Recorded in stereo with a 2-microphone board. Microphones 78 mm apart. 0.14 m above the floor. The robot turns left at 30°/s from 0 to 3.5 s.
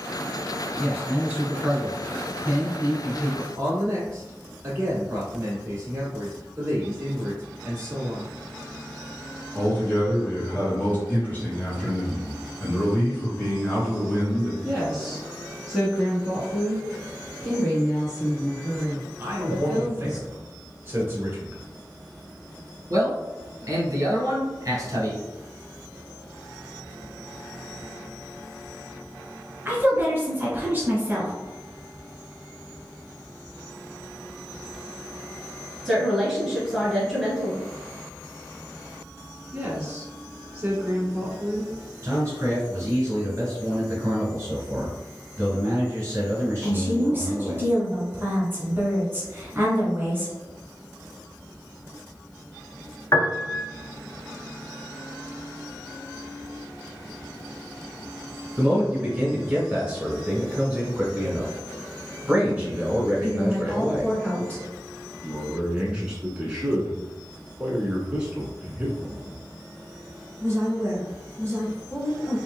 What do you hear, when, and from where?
0.8 s a man speaking: 15° right (ahead or behind), 1.6 m; by 3.5 s 30° right (ahead or behind), 1.6 m
3.6 s a woman speaking: 25° right (ahead or behind), 1.2 m
9.6 s a man speaking: 20° left (ahead or behind), 1.3 m
14.6 s a woman speaking: 5° right (ahead or behind), 1.1 m
17.4 s a woman speaking: 40° left (ahead or behind), 1.9 m
19.2 s a man speaking: 30° right (ahead or behind), 1.4 m
22.9 s a man speaking: 40° right (ahead or behind), 1.5 m
29.6 s a woman speaking: 25° right (ahead or behind), 1.2 m
35.9 s a woman speaking: 5° left (ahead or behind), 1.2 m
39.5 s a woman speaking: 20° right (ahead or behind), 1.3 m
42.0 s a man speaking: 35° right (ahead or behind), 1.5 m
46.6 s a woman speaking: 25° right (ahead or behind), 1.4 m
53.1 s a piano: 45° left (ahead or behind), 0.8 m
58.6 s a man speaking: 10° right (ahead or behind), 1.1 m
63.1 s a woman speaking: 15° left (ahead or behind), 1.3 m
65.2 s a man speaking: 10° right (ahead or behind), 1.2 m
70.4 s a woman speaking: 35° right (ahead or behind), 1.6 m